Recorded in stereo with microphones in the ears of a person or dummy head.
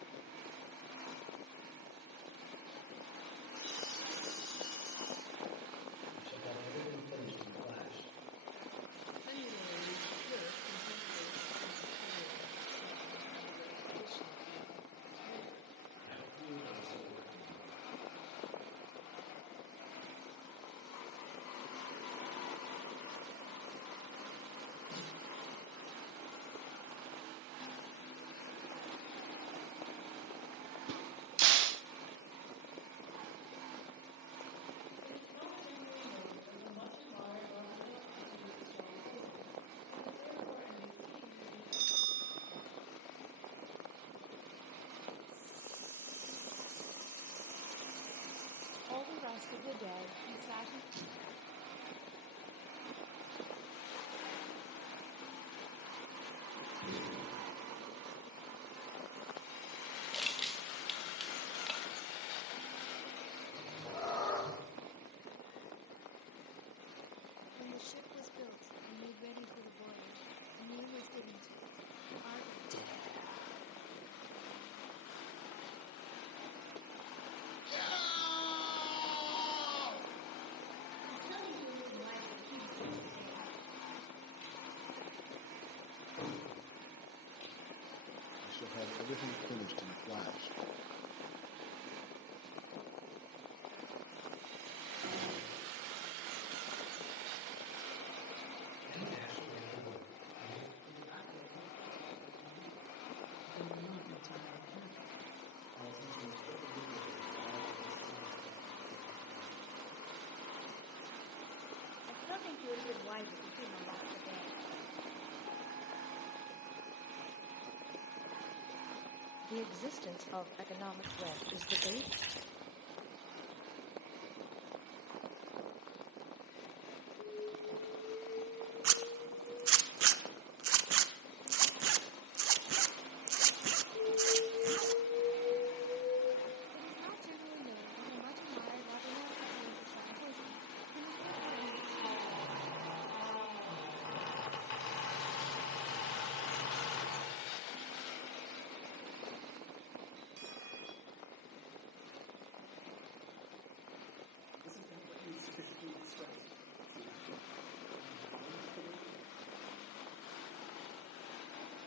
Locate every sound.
3.5 s sawing: 65° left (ahead or behind), 4.5 m
6.1 s a man speaking: 40° left (ahead or behind), 6.5 m
9.2 s a woman speaking: 50° left (ahead or behind), 1.5 m
15.9 s a man speaking: 55° left (ahead or behind), 7.5 m
24.9 s a snare drum: 80° left, 7.5 m
30.9 s a crack: 60° right (ahead or behind), 0.6 m
35.0 s a woman speaking: 40° left (ahead or behind), 7 m
41.7 s a bell: 45° right (ahead or behind), 1.1 m
45.3 s a running tap: 45° right (ahead or behind), 4 m
48.9 s a woman speaking: 20° right (ahead or behind), 0.9 m
50.9 s a camera shutter: 65° right (ahead or behind), 1.2 m
56.8 s an explosion: 55° right (ahead or behind), 3 m
60.1 s crushing: 5° left (ahead or behind), 1.2 m
63.5 s a cat meowing: 15° left (ahead or behind), 3 m
67.6 s a woman speaking: 85° left, 0.7 m
72.7 s whispering: 65° left (ahead or behind), 0.9 m
77.7 s a scream: 30° left (ahead or behind), 1.8 m
81.1 s a woman speaking: 45° right (ahead or behind), 3.5 m
82.5 s a cupboard door: 35° left (ahead or behind), 5 m
88.4 s a man speaking: 25° left (ahead or behind), 1.2 m
95.0 s a gunshot: 45° right (ahead or behind), 2 m
98.9 s a man speaking: 65° left (ahead or behind), 7.5 m
100.8 s a man speaking: 85° left, 10 m
103.4 s a woman speaking: 75° left (ahead or behind), 1.8 m
105.8 s a man speaking: 20° left (ahead or behind), 5 m
112.1 s a woman speaking: 5° left (ahead or behind), 1.3 m
115.4 s a flute: 60° left (ahead or behind), 8 m
119.4 s a woman speaking: centre (ahead or behind), 0.6 m
121.0 s tearing paper: 30° right (ahead or behind), 5.5 m
127.2 s an alarm: 55° left (ahead or behind), 4 m
128.8 s a zipper: 65° right (ahead or behind), 0.6 m
133.9 s an alarm: 75° left (ahead or behind), 5 m
136.7 s a woman speaking: 50° right (ahead or behind), 0.7 m
141.2 s a squeak: 65° left (ahead or behind), 8 m
150.2 s cutlery clinking: 55° right (ahead or behind), 3 m
154.6 s a man speaking: 15° right (ahead or behind), 3 m